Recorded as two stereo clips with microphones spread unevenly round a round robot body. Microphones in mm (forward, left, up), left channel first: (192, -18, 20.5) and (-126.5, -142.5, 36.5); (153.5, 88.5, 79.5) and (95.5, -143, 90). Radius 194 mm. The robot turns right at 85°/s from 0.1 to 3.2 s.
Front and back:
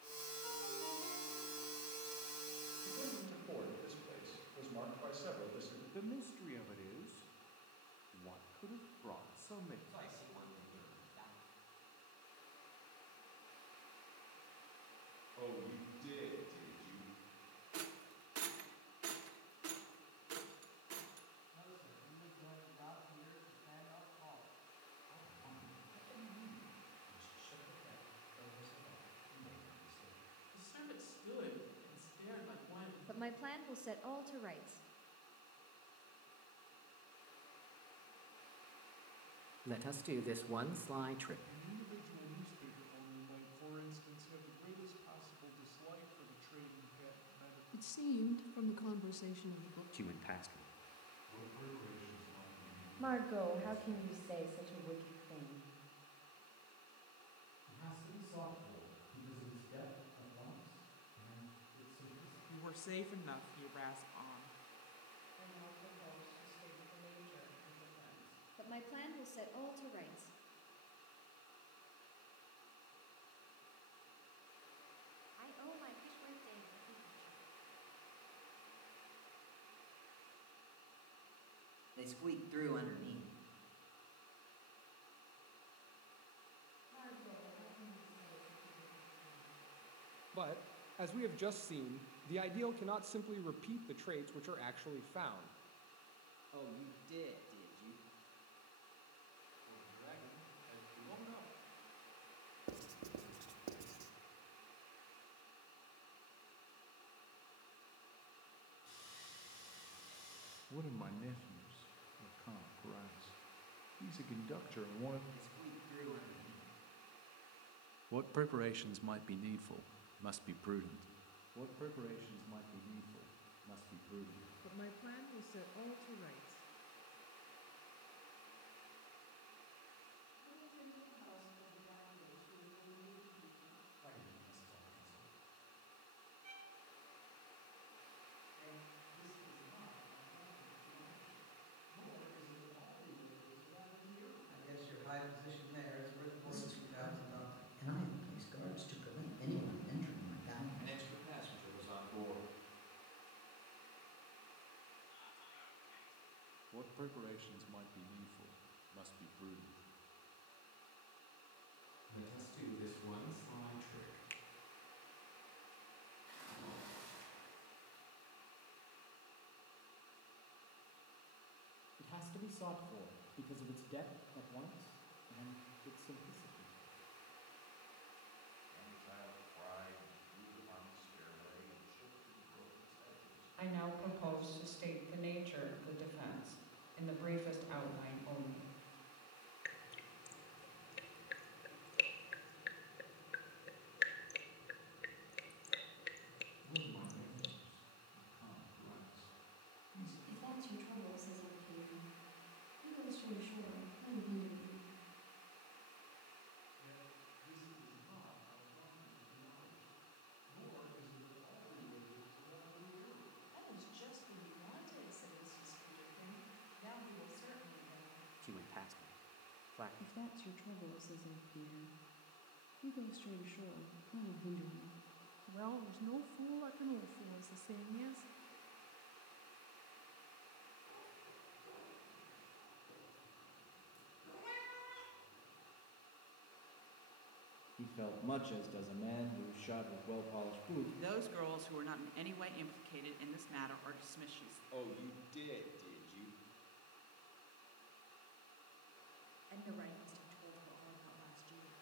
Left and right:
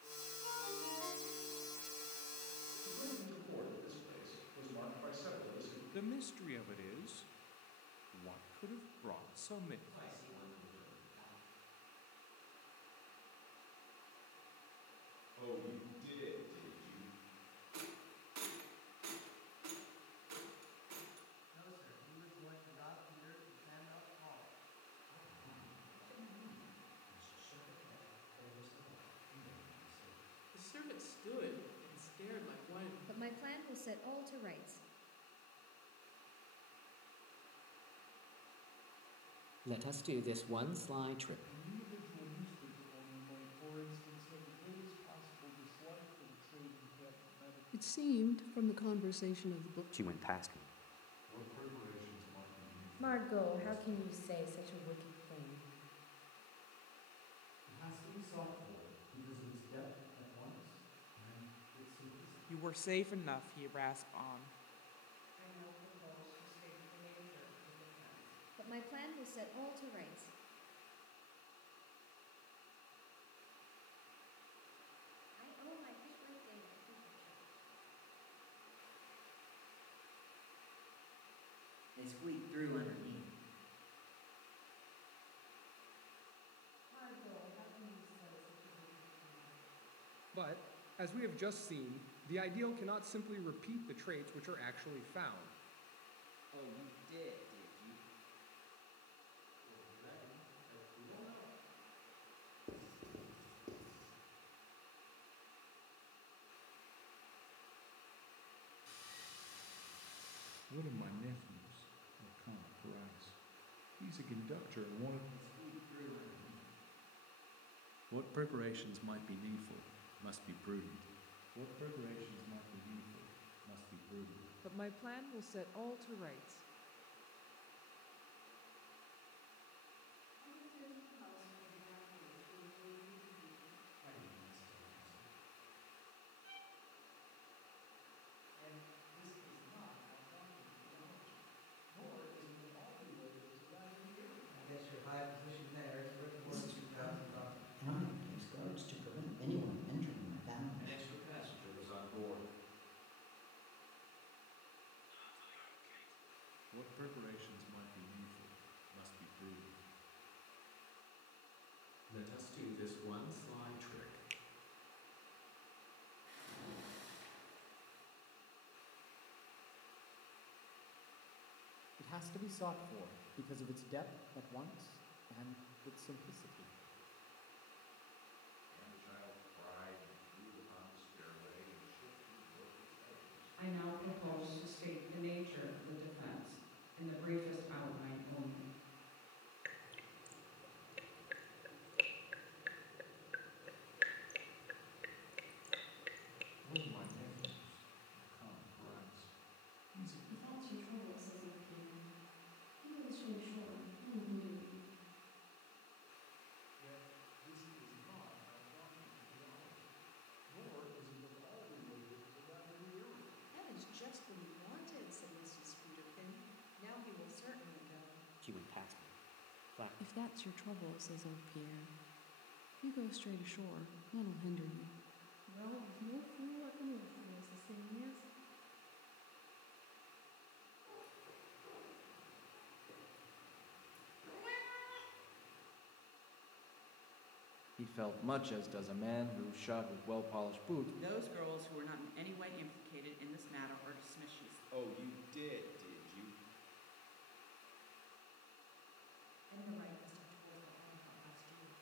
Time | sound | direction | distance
0.4 | a ringtone | 20° left | 2.5 m
2.9 | a man speaking | 115° right | 4 m
5.9 | a man speaking | 100° left | 0.6 m
9.9 | a man speaking | 125° right | 5 m
15.4 | a man speaking | 85° right | 4.5 m
17.7 | a rattle | 110° right | 1.1 m
21.5 | a man speaking | 45° left | 5.5 m
25.1 | a man speaking | 65° right | 4.5 m
30.5 | a woman speaking | 25° left | 2.5 m
33.1 | a woman speaking | 70° right | 1.1 m
39.6 | a man speaking | 75° right | 0.6 m
41.5 | a man speaking | 160° left | 0.8 m
47.7 | a woman speaking | 30° left | 0.6 m
49.9 | a man speaking | 15° left | 0.5 m
51.3 | a man speaking | 5° left | 6 m
53.0 | a woman speaking | 110° left | 0.9 m
57.7 | a man speaking | 55° left | 2.5 m
62.5 | a woman speaking | 45° left | 0.5 m
65.4 | a woman speaking | 55° right | 4.5 m
68.6 | a woman speaking | 50° right | 1.5 m
75.4 | a woman speaking | 145° right | 1.3 m
82.0 | a man speaking | 130° right | 1.6 m
86.9 | a woman speaking | 5° left | 6.5 m
90.3 | a man speaking | 90° right | 0.6 m
96.5 | a man speaking | 125° right | 0.9 m
99.7 | a man speaking | 135° right | 1.8 m
102.7 | writing | 170° right | 0.7 m
108.9 | sawing | 55° left | 4 m
110.7 | a man speaking | 65° right | 0.8 m
115.3 | a man speaking | 150° right | 2 m
118.1 | a man speaking | 120° right | 0.6 m
121.5 | a man speaking | 80° right | 1.2 m
124.6 | a woman speaking | 15° right | 0.6 m
130.4 | a woman speaking | 10° left | 7 m
134.0 | a man speaking | 60° right | 4.5 m
136.4 | a violin | 90° right | 2.5 m
138.6 | a man speaking | 10° left | 6.5 m
144.5 | a man speaking | 100° right | 6.5 m
146.4 | a man speaking | 40° right | 3.5 m
150.8 | a man speaking | 90° right | 5.5 m
155.1 | whispering | 30° left | 2 m
156.7 | a man speaking | 85° right | 1.3 m
162.1 | a man speaking | 55° left | 2.5 m
164.3 | a finger snap | 55° right | 0.8 m
166.3 | a splash | 65° right | 4.5 m
172.0 | a man speaking | 45° left | 1.0 m
178.7 | a man speaking | 80° right | 5.5 m
183.6 | a woman speaking | 125° right | 3.5 m
189.7 | dripping | 30° right | 0.6 m
196.6 | a man speaking | 5° right | 4.5 m
200.3 | a woman speaking | 115° right | 4.5 m
206.8 | a man speaking | 5° right | 3.5 m
213.5 | a woman speaking | 25° left | 2.5 m
218.4 | a man speaking | 85° right | 0.8 m
220.0 | a woman speaking | 85° left | 0.6 m
225.5 | a woman speaking | 155° right | 0.7 m
230.8 | a cat meowing | 20° right | 3 m
237.8 | a man speaking | 15° right | 0.9 m
241.0 | a woman speaking | 125° right | 1.0 m
244.7 | a man speaking | 45° right | 1.7 m
249.5 | a woman speaking | 105° right | 1.8 m